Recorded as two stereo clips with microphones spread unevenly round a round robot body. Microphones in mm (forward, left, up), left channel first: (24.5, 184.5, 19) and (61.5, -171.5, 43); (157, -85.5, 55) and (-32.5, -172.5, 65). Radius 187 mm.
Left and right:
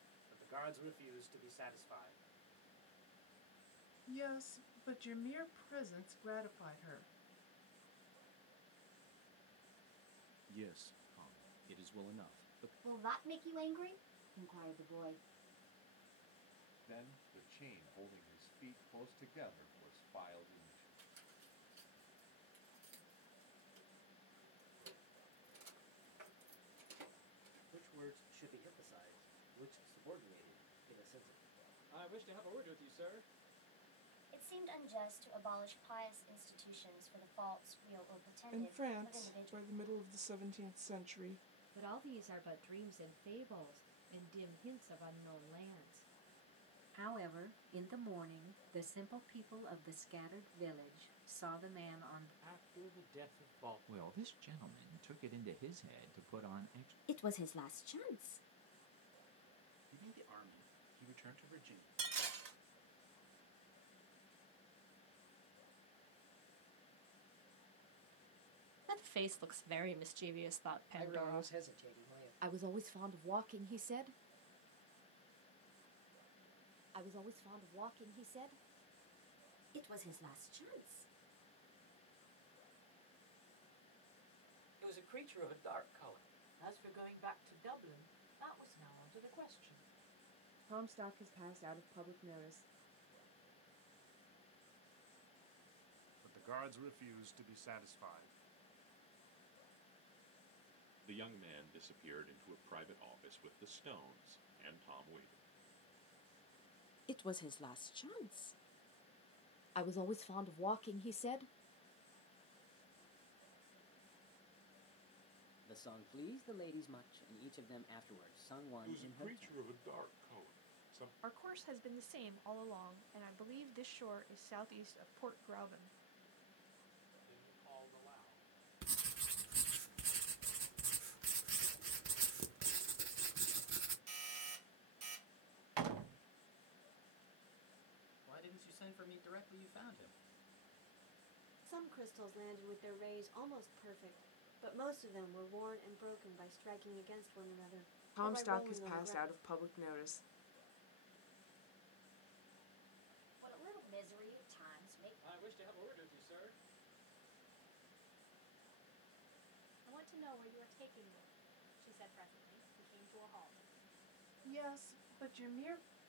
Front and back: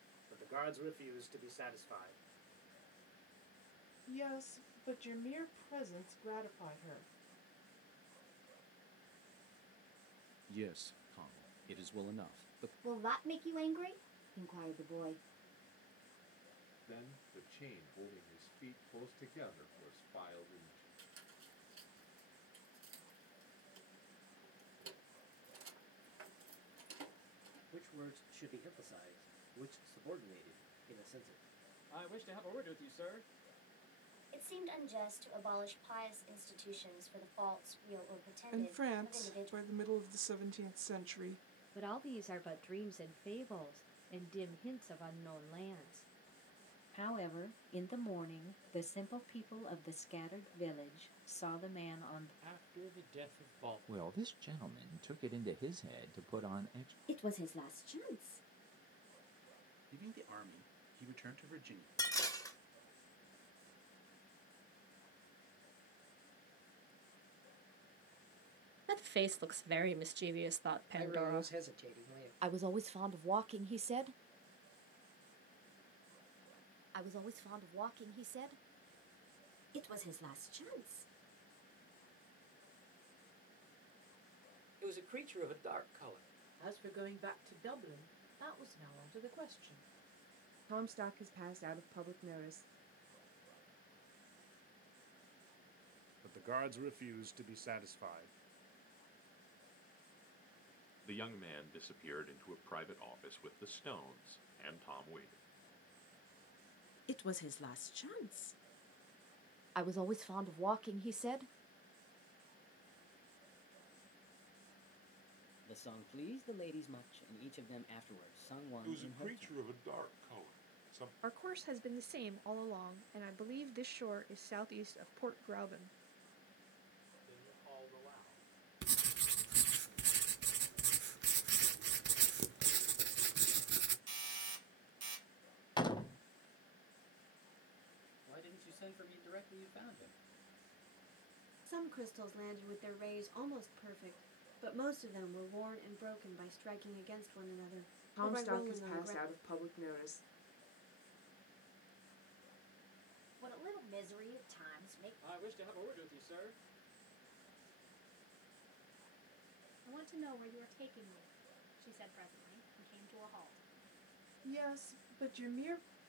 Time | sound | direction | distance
0.3 | a man speaking | 115° right | 2.5 m
4.1 | a woman speaking | 60° left | 1.1 m
10.5 | a man speaking | 135° right | 0.5 m
12.8 | a woman speaking | 110° right | 1.2 m
16.9 | a man speaking | 25° left | 1.1 m
21.0 | a squeak | 145° right | 3 m
27.7 | a man speaking | 115° right | 1.5 m
31.9 | a man speaking | 50° right | 1.5 m
34.3 | a woman speaking | 110° right | 3.5 m
38.5 | a woman speaking | 155° right | 0.8 m
41.8 | a woman speaking | 55° right | 1.2 m
46.9 | a woman speaking | 30° right | 1.4 m
52.4 | a man speaking | 165° right | 0.8 m
53.9 | a man speaking | 85° right | 0.6 m
57.1 | a woman speaking | 80° left | 0.6 m
59.9 | a man speaking | 115° right | 1.1 m
62.0 | dishes clattering | 50° right | 1.5 m
68.9 | a woman speaking | 125° right | 0.7 m
71.0 | a man speaking | 125° right | 1.5 m
72.4 | a woman speaking | 130° right | 0.6 m
76.9 | a woman speaking | 155° right | 0.6 m
79.7 | a woman speaking | 145° right | 2 m
84.8 | a man speaking | 100° right | 2.5 m
86.6 | a woman speaking | 125° right | 2.5 m
90.7 | a woman speaking | 155° right | 0.5 m
96.2 | a man speaking | 110° right | 0.7 m
101.0 | a man speaking | 40° right | 0.7 m
107.1 | a woman speaking | 20° left | 0.6 m
109.8 | a woman speaking | 115° left | 0.6 m
115.7 | a man speaking | 30° left | 0.6 m
118.8 | a man speaking | 140° right | 1.1 m
121.2 | a woman speaking | 110° right | 0.7 m
127.3 | a man speaking | 135° right | 3 m
128.8 | writing | 135° right | 0.7 m
134.1 | a doorbell | 135° right | 3.5 m
135.8 | a door slam | 45° right | 0.8 m
138.3 | a man speaking | 60° left | 1.0 m
141.7 | a woman speaking | 110° right | 2 m
148.2 | a woman speaking | 60° left | 0.8 m
153.4 | a woman speaking | 120° right | 2 m
155.2 | a man speaking | 110° right | 2.5 m
159.8 | a woman speaking | 110° right | 2.5 m
164.4 | a woman speaking | 115° right | 2.5 m